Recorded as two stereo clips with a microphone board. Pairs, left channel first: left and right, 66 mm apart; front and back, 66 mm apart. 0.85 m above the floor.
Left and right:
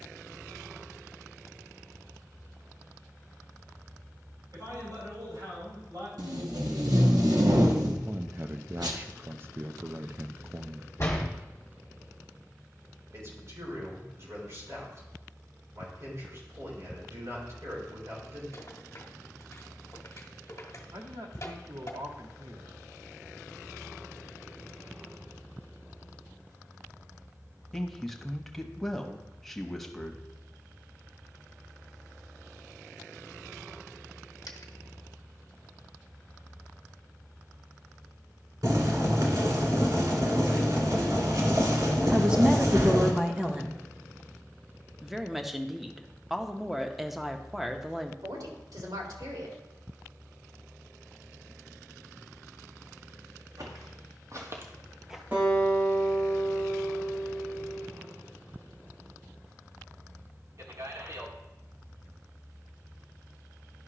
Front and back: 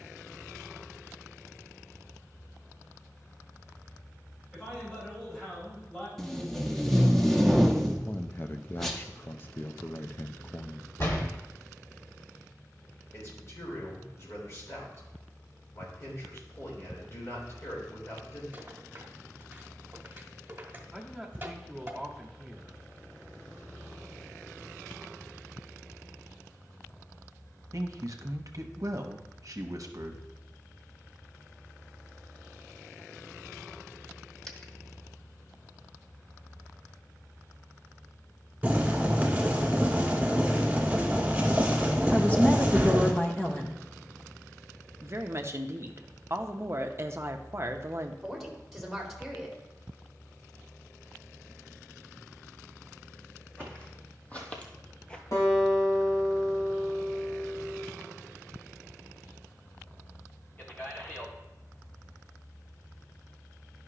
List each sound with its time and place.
4.5 s a man speaking: 75° right, 4.5 m
6.2 s tape being pulled: 85° right, 1.1 m
8.0 s a man speaking: 45° right, 0.5 m
11.0 s a door slam: 45° left, 1.6 m
13.1 s a man speaking: 45° right, 3.5 m
18.5 s a rattle: 125° left, 1.2 m
20.9 s a man speaking: 90° right, 1.3 m
27.7 s a man speaking: 175° left, 0.9 m
34.5 s a dropped coin: 75° left, 1.0 m
38.6 s boiling: 110° right, 1.9 m
42.1 s a woman speaking: 30° right, 0.9 m
45.0 s a woman speaking: 175° right, 0.6 m
48.2 s a woman speaking: 90° right, 2 m
53.6 s footsteps: 70° right, 2 m; by 55.2 s straight ahead, 0.8 m
55.3 s a guitar: 25° right, 3 m
60.6 s a man speaking: 55° right, 2 m